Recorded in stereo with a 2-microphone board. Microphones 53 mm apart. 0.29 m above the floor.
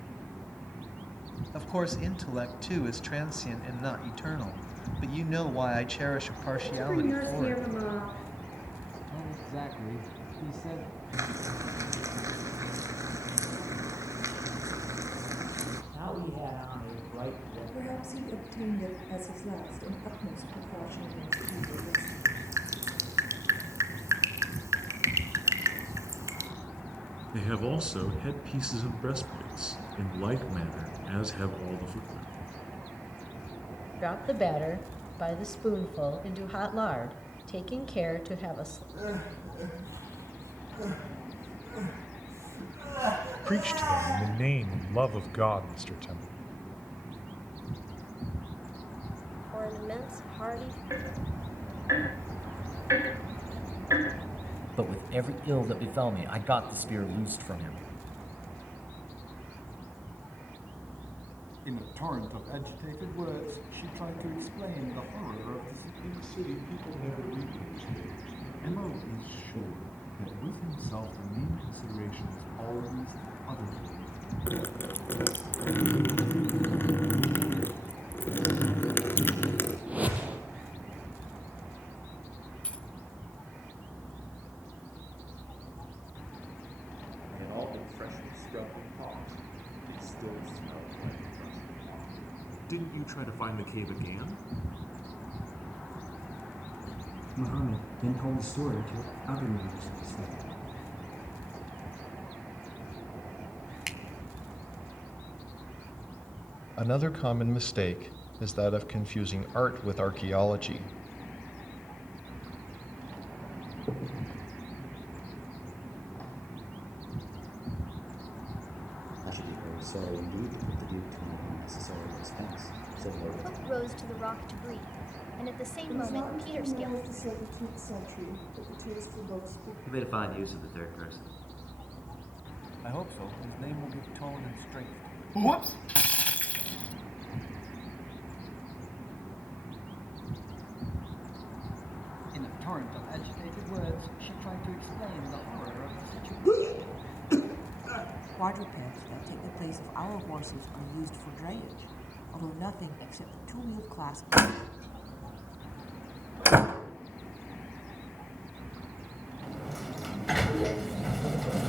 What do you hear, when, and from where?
1.5 s a man speaking: 10° left (ahead or behind), 1.6 m
6.5 s a woman speaking: 35° left (ahead or behind), 5.5 m
9.1 s a man speaking: 15° left (ahead or behind), 2.0 m
11.1 s frying: 70° right (ahead or behind), 1.9 m
15.9 s a man speaking: 50° right (ahead or behind), 7.5 m
17.7 s a woman speaking: 50° left (ahead or behind), 7.5 m
21.3 s dripping: 65° right (ahead or behind), 2 m
27.3 s a man speaking: 15° right (ahead or behind), 3 m
34.0 s a woman speaking: 15° left (ahead or behind), 1.6 m
38.9 s crying: 65° right (ahead or behind), 9 m
43.5 s a man speaking: 15° left (ahead or behind), 0.9 m
49.5 s a woman speaking: 15° right (ahead or behind), 1.3 m
50.9 s ticking: 65° right (ahead or behind), 7.5 m
54.8 s a man speaking: 35° right (ahead or behind), 1.7 m
61.6 s a man speaking: 45° right (ahead or behind), 2.5 m
66.0 s a man speaking: 15° left (ahead or behind), 7 m
68.6 s a man speaking: 30° left (ahead or behind), 2.5 m
74.5 s dripping: 45° left (ahead or behind), 1.8 m
79.9 s a whoosh: 25° right (ahead or behind), 4.5 m
82.6 s keys jangling: 25° left (ahead or behind), 0.7 m
87.3 s a man speaking: 75° right (ahead or behind), 4 m
92.7 s a man speaking: 65° left (ahead or behind), 2.5 m
97.4 s a man speaking: 15° left (ahead or behind), 3 m
103.9 s a finger snap: 5° right (ahead or behind), 2 m
106.8 s a man speaking: 20° left (ahead or behind), 1.1 m
113.7 s a crack: 30° left (ahead or behind), 5 m
119.2 s a man speaking: 70° right (ahead or behind), 5.5 m
123.4 s a woman speaking: 10° left (ahead or behind), 1.3 m
125.9 s a woman speaking: 60° right (ahead or behind), 8.5 m
129.9 s a man speaking: 25° left (ahead or behind), 3.5 m
132.8 s a man speaking: 40° left (ahead or behind), 1.7 m
135.3 s breaking glass: 25° left (ahead or behind), 1.0 m
142.3 s a man speaking: 25° left (ahead or behind), 2 m
146.4 s a shout: 60° left (ahead or behind), 3.5 m
148.4 s a woman speaking: 60° left (ahead or behind), 2.0 m
154.3 s a door slam: 45° right (ahead or behind), 1.5 m
159.4 s a sliding door: centre (ahead or behind), 1.2 m